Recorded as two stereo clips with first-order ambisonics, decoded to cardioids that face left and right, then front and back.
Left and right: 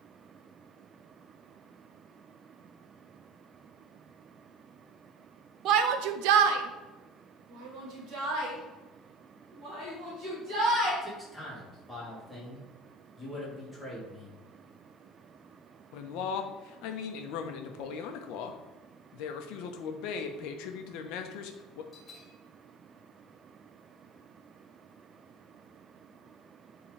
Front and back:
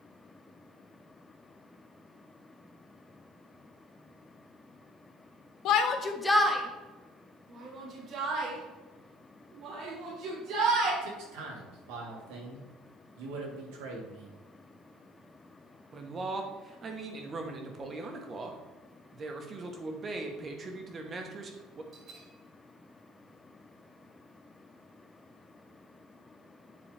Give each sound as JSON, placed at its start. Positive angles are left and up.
{"t": 5.7, "sound": "a shout", "azimuth_deg": -40, "distance_m": 0.7}
{"t": 11.0, "sound": "a man speaking", "azimuth_deg": 180, "distance_m": 2.0}
{"t": 15.9, "sound": "a man speaking", "azimuth_deg": 110, "distance_m": 0.9}
{"t": 21.9, "sound": "a bell", "azimuth_deg": 150, "distance_m": 1.6}